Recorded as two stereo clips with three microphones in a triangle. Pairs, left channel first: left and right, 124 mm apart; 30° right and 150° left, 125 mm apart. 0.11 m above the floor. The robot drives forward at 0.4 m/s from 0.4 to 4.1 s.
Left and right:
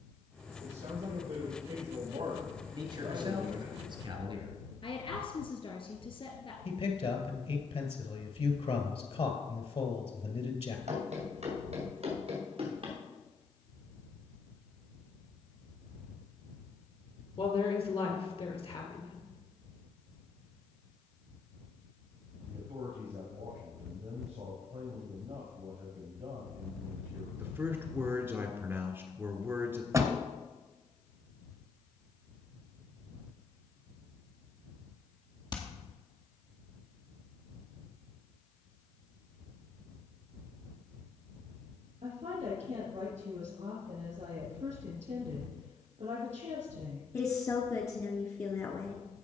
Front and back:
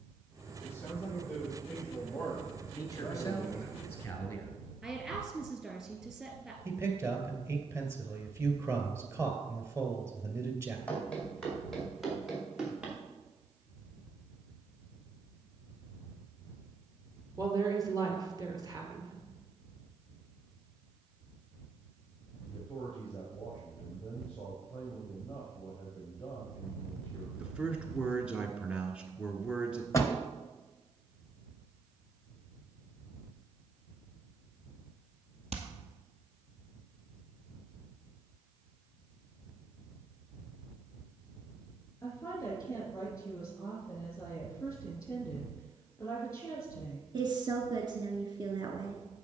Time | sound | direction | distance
0.6 | a man speaking | 100° right | 4.5 m
2.7 | a man speaking | 70° right | 2.5 m
4.8 | a woman speaking | 65° left | 2.0 m
6.7 | a man speaking | 90° left | 1.9 m
10.9 | running footsteps | 110° right | 4 m
17.4 | a woman speaking | 105° left | 2 m
22.4 | a man speaking | 105° right | 3 m
27.4 | a man speaking | 135° right | 1.3 m
29.9 | a door slam | 60° right | 1.0 m
35.5 | hammering | 140° left | 1.6 m
42.0 | a woman speaking | 95° right | 5 m
47.1 | a woman speaking | 135° left | 1.3 m